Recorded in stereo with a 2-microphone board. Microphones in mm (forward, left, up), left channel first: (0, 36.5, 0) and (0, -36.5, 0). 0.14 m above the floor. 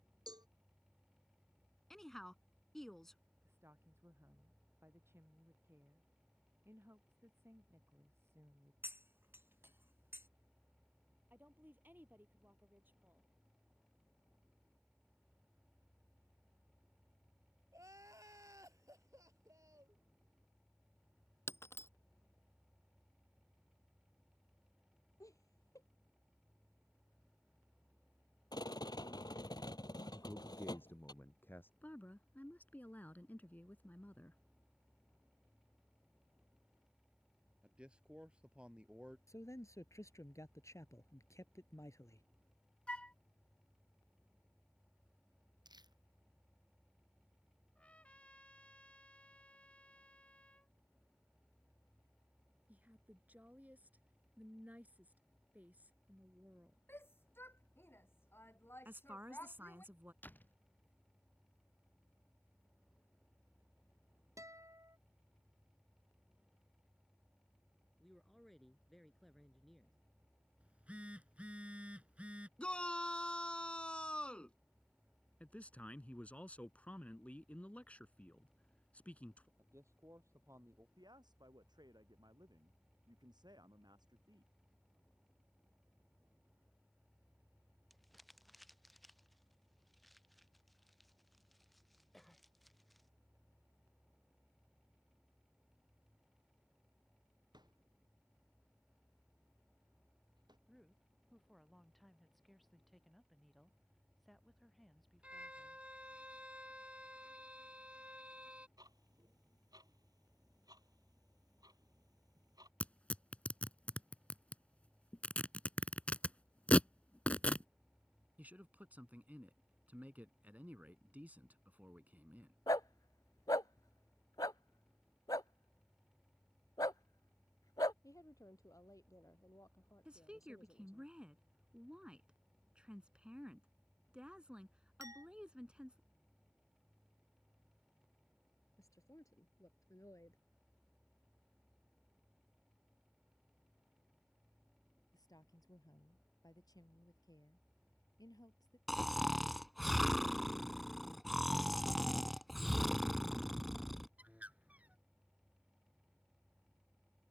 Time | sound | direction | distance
0.3 | a cowbell | 70° right (ahead or behind) | ?
1.9 | a woman speaking | 5° left (ahead or behind) | ?
3.4 | a woman speaking | 35° right (ahead or behind) | ?
8.8 | cutlery clinking | 35° right (ahead or behind) | ?
11.3 | a woman speaking | 25° right (ahead or behind) | ?
17.7 | crying | 50° right (ahead or behind) | ?
21.5 | breaking glass | 35° left (ahead or behind) | ?
25.2 | laughter | 50° left (ahead or behind) | ?
28.5 | a rattle | 75° left (ahead or behind) | ?
30.1 | a man speaking | 30° left (ahead or behind) | ?
31.8 | a woman speaking | 25° left (ahead or behind) | ?
37.6 | a man speaking | 15° right (ahead or behind) | ?
39.3 | a man speaking | 45° left (ahead or behind) | ?
42.9 | a flute | 15° left (ahead or behind) | ?
45.6 | crumpling | 80° right | ?
47.8 | a trumpet | 15° left (ahead or behind) | ?
52.7 | a woman speaking | 25° right (ahead or behind) | ?
56.9 | a shout | 30° left (ahead or behind) | ?
58.9 | a woman speaking | 30° right (ahead or behind) | ?
60.2 | a door slam | 25° left (ahead or behind) | ?
64.4 | a guitar | 50° right (ahead or behind) | ?
68.0 | a man speaking | centre (ahead or behind) | ?
70.6 | a phone buzzing | 15° right (ahead or behind) | ?
72.6 | a shout | 15° left (ahead or behind) | ?
75.4 | a man speaking | 20° left (ahead or behind) | ?
79.6 | a man speaking | 40° right (ahead or behind) | ?
81.0 | a man speaking | 80° right | ?
87.9 | crumpling | centre (ahead or behind) | ?
92.1 | a cough | centre (ahead or behind) | ?
97.5 | a thud | 85° right | ?
100.7 | a woman speaking | centre (ahead or behind) | ?
105.2 | a violin | 15° right (ahead or behind) | ?
108.8 | ticking | 65° right (ahead or behind) | ?
112.8 | tearing paper | 20° left (ahead or behind) | ?
118.4 | a man speaking | 25° right (ahead or behind) | ?
122.7 | a dog barking | 60° left (ahead or behind) | ?
128.0 | a woman speaking | 50° left (ahead or behind) | ?
130.1 | a woman speaking | 15° right (ahead or behind) | ?
135.0 | a clink | 50° right (ahead or behind) | ?
138.8 | a woman speaking | 50° left (ahead or behind) | ?
145.1 | a woman speaking | 65° left (ahead or behind) | ?
148.9 | snoring | centre (ahead or behind) | ?
154.2 | a bird | 20° right (ahead or behind) | ?